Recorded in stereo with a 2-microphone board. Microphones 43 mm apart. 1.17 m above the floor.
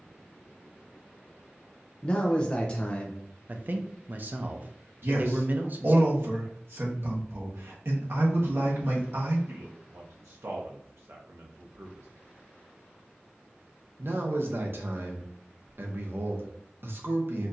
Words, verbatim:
Now is thy time. I think myself they were Yes, minnows and all sea. over, said Bumpo, and I would like my eye. You wouldn't want to install them for sacramental purposes. Now is thy time, and behold, a scorpion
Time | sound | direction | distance
2.0 | a man speaking | 25° left (ahead or behind) | 0.6 m
3.5 | a man speaking | 45° right (ahead or behind) | 0.5 m
5.0 | a man speaking | 65° right (ahead or behind) | 1.1 m
9.5 | a man speaking | 85° right | 0.7 m
14.0 | a man speaking | 55° right (ahead or behind) | 0.8 m